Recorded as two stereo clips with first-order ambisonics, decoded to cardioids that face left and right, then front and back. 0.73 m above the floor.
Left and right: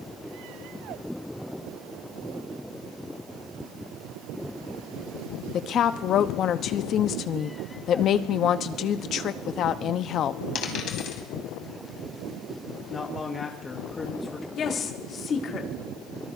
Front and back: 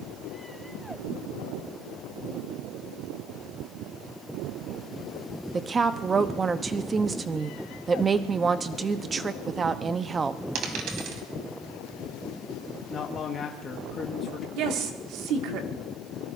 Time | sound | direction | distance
5.5 | a woman speaking | 120° left | 0.7 m
10.6 | a dropped coin | 140° left | 2.5 m
12.9 | a man speaking | 25° left | 1.1 m
14.6 | a woman speaking | 150° left | 1.7 m